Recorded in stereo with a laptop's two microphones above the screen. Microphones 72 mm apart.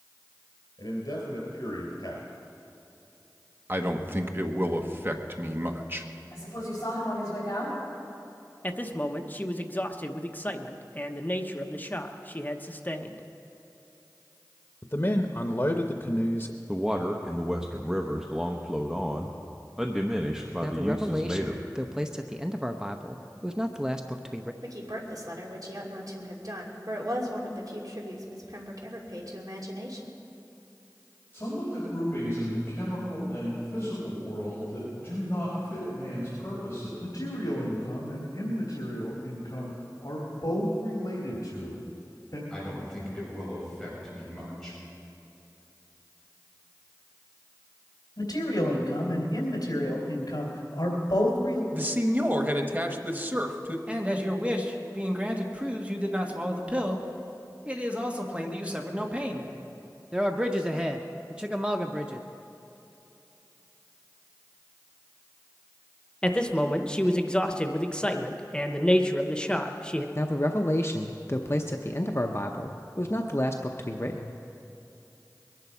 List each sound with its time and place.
0.8 s a man speaking: 70° left (ahead or behind), 5 m
3.7 s a man speaking: 30° right (ahead or behind), 1.3 m
6.3 s a woman speaking: 40° left (ahead or behind), 5 m
8.6 s a man speaking: 25° left (ahead or behind), 0.9 m
14.8 s a man speaking: 35° left (ahead or behind), 0.5 m
16.7 s a man speaking: 10° right (ahead or behind), 0.9 m
20.6 s a man speaking: 10° right (ahead or behind), 0.7 m
24.6 s a woman speaking: 60° right (ahead or behind), 2.5 m
31.3 s a man speaking: 30° left (ahead or behind), 6 m
37.0 s a man speaking: 60° left (ahead or behind), 3 m
42.5 s a man speaking: 5° left (ahead or behind), 6 m
48.2 s a man speaking: 60° left (ahead or behind), 3.5 m
51.7 s a man speaking: 25° right (ahead or behind), 0.9 m
53.9 s a man speaking: 20° right (ahead or behind), 1.9 m
60.1 s a man speaking: 10° right (ahead or behind), 0.5 m
66.2 s a man speaking: 15° left (ahead or behind), 0.8 m
70.2 s a man speaking: 35° left (ahead or behind), 0.7 m